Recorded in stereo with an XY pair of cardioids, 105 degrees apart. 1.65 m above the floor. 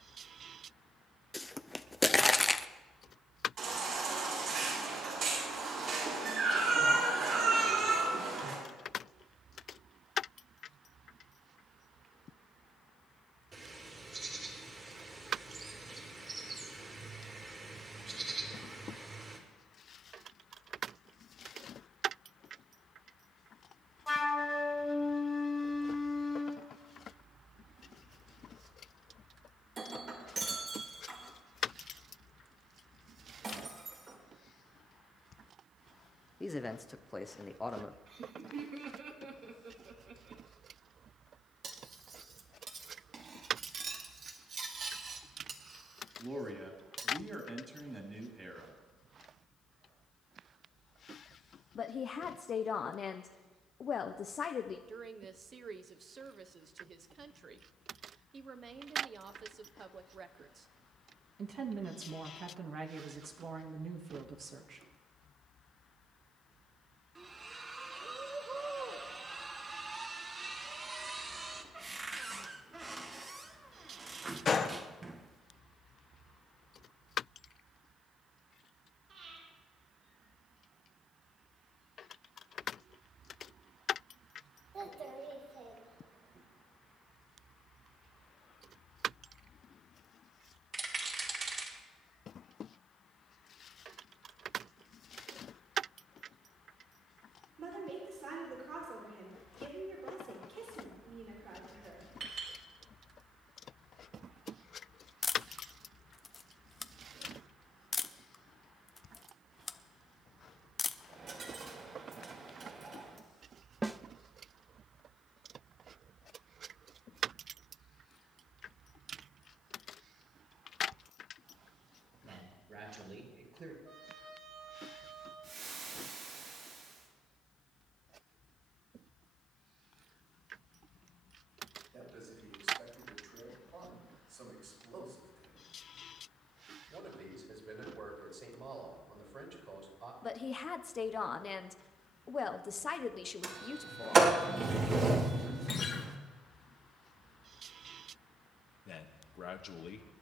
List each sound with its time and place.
1.3 s a pop: 10° left, 0.7 m
3.6 s a baby crying: 60° right, 9.5 m
13.5 s a bird: 35° right, 4 m
24.1 s a flute: 15° left, 1.9 m
29.7 s breaking glass: 40° right, 3.5 m
36.4 s a man speaking: 15° left, 0.8 m
38.1 s laughter: 70° right, 3.5 m
41.6 s cutlery clinking: 55° right, 2 m
46.2 s a man speaking: 25° right, 3.5 m
51.8 s a woman speaking: 50° left, 0.9 m
54.9 s a woman speaking: 45° right, 1.1 m
61.4 s a woman speaking: 50° right, 1.6 m
67.2 s a splash: 30° right, 1.5 m
71.7 s a cupboard door: 25° right, 1.4 m
74.5 s a gunshot: 45° left, 1.5 m
79.1 s breathing: 55° right, 8.5 m
84.7 s a child speaking: 65° right, 4.5 m
90.7 s a rattle: 40° right, 4 m
97.6 s a woman speaking: 60° right, 6.5 m
102.2 s a clink: 65° right, 8 m
105.2 s a camera shutter: 30° left, 0.7 m
111.1 s a dropped coin: 55° right, 3 m
113.8 s a snare drum: 20° right, 0.5 m
122.2 s a man speaking: 50° right, 8.5 m
123.8 s a trumpet: 65° right, 9.5 m
125.4 s frying: 60° right, 7.5 m
131.9 s a man speaking: 60° right, 9 m
136.9 s a man speaking: 50° right, 6.5 m
140.2 s a woman speaking: 35° left, 1.1 m
143.4 s a sliding door: 50° right, 3.5 m
145.7 s a guitar: 40° left, 1.8 m
148.8 s a man speaking: 65° left, 1.7 m